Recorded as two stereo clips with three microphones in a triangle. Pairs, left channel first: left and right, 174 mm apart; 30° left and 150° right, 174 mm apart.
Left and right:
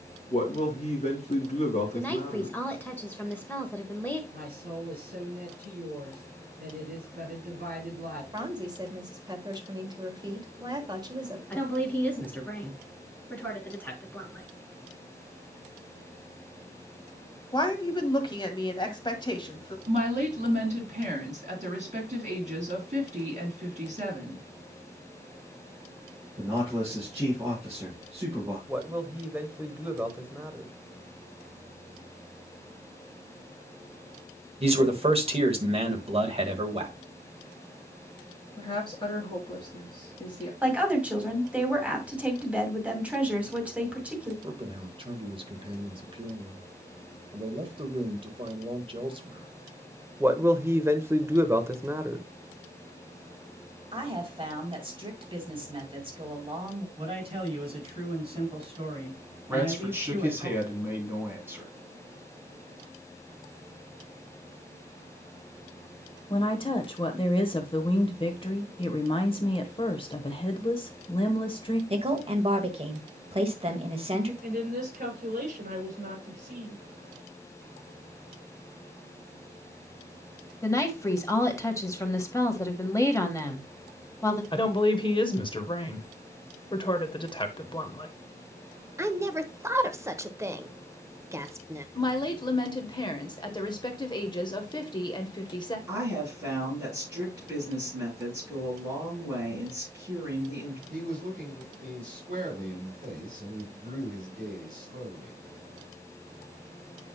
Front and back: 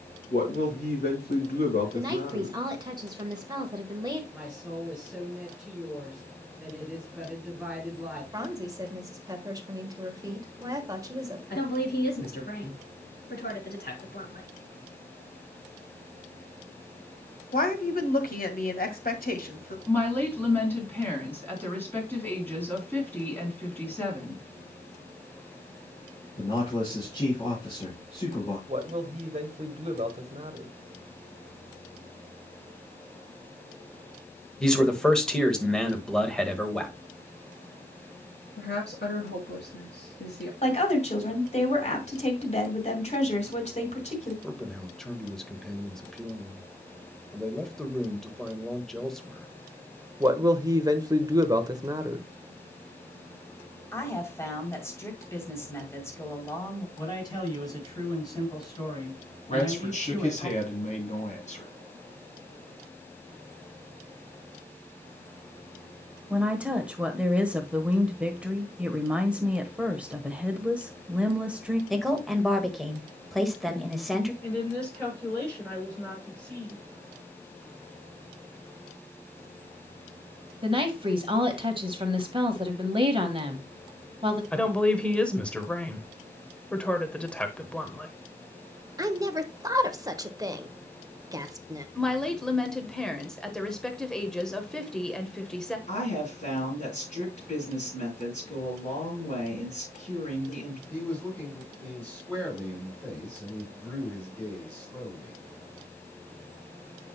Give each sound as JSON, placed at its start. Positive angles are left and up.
{"t": 0.3, "sound": "a man speaking", "azimuth_deg": 45, "distance_m": 3.5}
{"t": 1.9, "sound": "a woman speaking", "azimuth_deg": 165, "distance_m": 1.0}
{"t": 4.3, "sound": "a woman speaking", "azimuth_deg": -65, "distance_m": 5.5}
{"t": 8.3, "sound": "a woman speaking", "azimuth_deg": -115, "distance_m": 1.5}
{"t": 11.5, "sound": "a woman speaking", "azimuth_deg": 10, "distance_m": 3.5}
{"t": 17.5, "sound": "a woman speaking", "azimuth_deg": 35, "distance_m": 1.5}
{"t": 19.9, "sound": "a woman speaking", "azimuth_deg": -50, "distance_m": 3.0}
{"t": 26.4, "sound": "a man speaking", "azimuth_deg": -20, "distance_m": 5.5}
{"t": 28.7, "sound": "a man speaking", "azimuth_deg": -165, "distance_m": 1.6}
{"t": 34.6, "sound": "a man speaking", "azimuth_deg": -55, "distance_m": 1.4}
{"t": 38.6, "sound": "a woman speaking", "azimuth_deg": 25, "distance_m": 3.5}
{"t": 40.6, "sound": "a woman speaking", "azimuth_deg": -10, "distance_m": 2.5}
{"t": 44.4, "sound": "a man speaking", "azimuth_deg": -55, "distance_m": 1.3}
{"t": 50.2, "sound": "a man speaking", "azimuth_deg": -135, "distance_m": 0.8}
{"t": 53.9, "sound": "a woman speaking", "azimuth_deg": -40, "distance_m": 2.0}
{"t": 57.0, "sound": "a man speaking", "azimuth_deg": -35, "distance_m": 4.0}
{"t": 59.5, "sound": "a man speaking", "azimuth_deg": -15, "distance_m": 2.5}
{"t": 66.3, "sound": "a woman speaking", "azimuth_deg": 130, "distance_m": 1.1}
{"t": 71.9, "sound": "a woman speaking", "azimuth_deg": -60, "distance_m": 1.4}
{"t": 74.4, "sound": "a woman speaking", "azimuth_deg": -50, "distance_m": 5.5}
{"t": 80.6, "sound": "a woman speaking", "azimuth_deg": 160, "distance_m": 1.4}
{"t": 84.5, "sound": "a woman speaking", "azimuth_deg": 105, "distance_m": 1.0}
{"t": 89.0, "sound": "a woman speaking", "azimuth_deg": -135, "distance_m": 0.8}
{"t": 92.0, "sound": "a woman speaking", "azimuth_deg": 110, "distance_m": 1.0}
{"t": 95.9, "sound": "a woman speaking", "azimuth_deg": -20, "distance_m": 7.0}
{"t": 100.9, "sound": "a man speaking", "azimuth_deg": -50, "distance_m": 5.0}